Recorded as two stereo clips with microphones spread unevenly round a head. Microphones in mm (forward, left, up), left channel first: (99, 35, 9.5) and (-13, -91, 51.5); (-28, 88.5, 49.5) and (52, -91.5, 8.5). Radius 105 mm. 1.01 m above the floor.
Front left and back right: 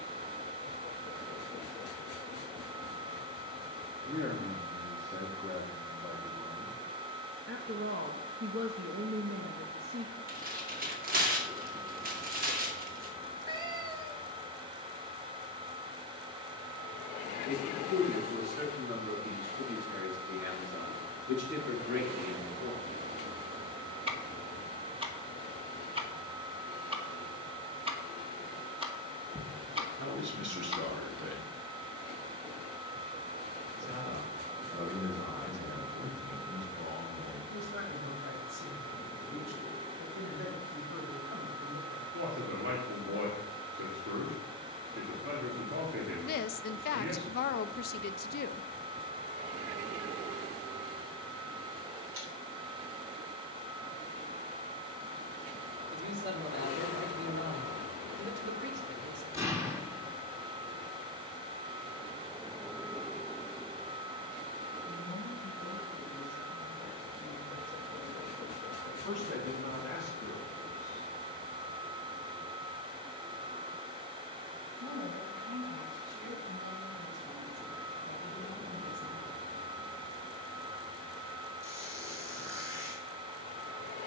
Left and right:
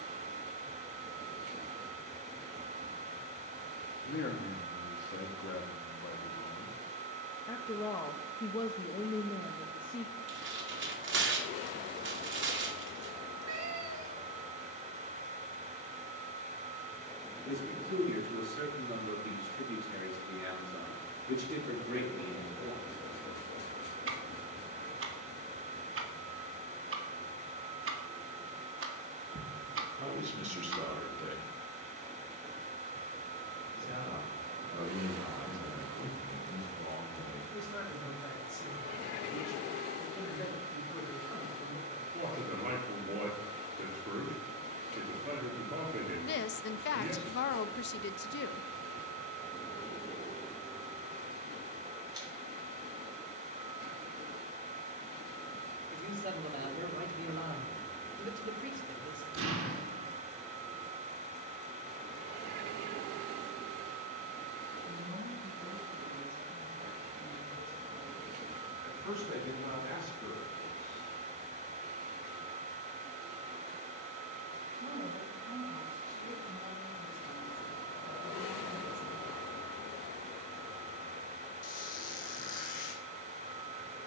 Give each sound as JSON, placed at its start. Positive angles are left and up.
{"t": 4.0, "sound": "a man speaking", "azimuth_deg": 150, "distance_m": 1.4}
{"t": 7.5, "sound": "a woman speaking", "azimuth_deg": -175, "distance_m": 0.9}
{"t": 10.3, "sound": "tearing paper", "azimuth_deg": -95, "distance_m": 2.5}
{"t": 13.2, "sound": "a cat meowing", "azimuth_deg": -75, "distance_m": 1.7}
{"t": 17.4, "sound": "a man speaking", "azimuth_deg": -115, "distance_m": 8.0}
{"t": 24.1, "sound": "ticking", "azimuth_deg": -70, "distance_m": 2.0}
{"t": 30.0, "sound": "a man speaking", "azimuth_deg": -120, "distance_m": 3.5}
{"t": 33.7, "sound": "a man speaking", "azimuth_deg": -110, "distance_m": 4.5}
{"t": 37.5, "sound": "a man speaking", "azimuth_deg": -160, "distance_m": 5.5}
{"t": 42.1, "sound": "a man speaking", "azimuth_deg": -115, "distance_m": 2.5}
{"t": 46.2, "sound": "a woman speaking", "azimuth_deg": 75, "distance_m": 0.6}
{"t": 52.1, "sound": "a man speaking", "azimuth_deg": -135, "distance_m": 5.0}
{"t": 55.9, "sound": "a man speaking", "azimuth_deg": -115, "distance_m": 2.5}
{"t": 59.3, "sound": "an explosion", "azimuth_deg": -55, "distance_m": 2.0}
{"t": 64.8, "sound": "a woman speaking", "azimuth_deg": -115, "distance_m": 6.5}
{"t": 68.8, "sound": "a man speaking", "azimuth_deg": -110, "distance_m": 7.0}
{"t": 74.8, "sound": "a woman speaking", "azimuth_deg": -115, "distance_m": 6.0}
{"t": 81.6, "sound": "a squeak", "azimuth_deg": 155, "distance_m": 2.5}